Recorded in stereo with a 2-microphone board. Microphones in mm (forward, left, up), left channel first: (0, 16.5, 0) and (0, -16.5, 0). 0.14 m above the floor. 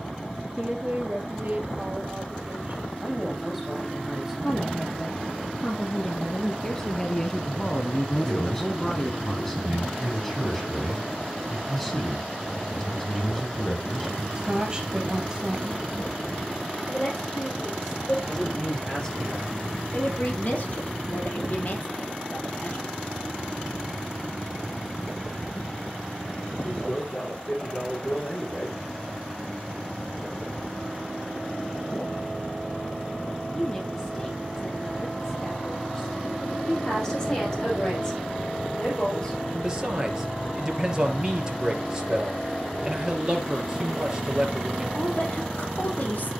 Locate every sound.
0.6 s a woman speaking: 35° right (ahead or behind), 4 m
3.0 s a woman speaking: centre (ahead or behind), 4 m
4.4 s a woman speaking: 10° left (ahead or behind), 3.5 m
6.6 s a man speaking: 15° left (ahead or behind), 1.1 m
8.1 s a man speaking: 10° left (ahead or behind), 6.5 m
14.3 s a woman speaking: 25° right (ahead or behind), 3 m
16.9 s a woman speaking: 15° left (ahead or behind), 7.5 m
18.3 s a man speaking: 20° left (ahead or behind), 6.5 m
19.9 s a woman speaking: 40° left (ahead or behind), 4 m
26.6 s a man speaking: 35° left (ahead or behind), 8 m
33.5 s a woman speaking: 15° left (ahead or behind), 4.5 m
36.6 s a woman speaking: 15° left (ahead or behind), 7 m
39.5 s a man speaking: 15° right (ahead or behind), 3.5 m
45.0 s a woman speaking: 50° left (ahead or behind), 5 m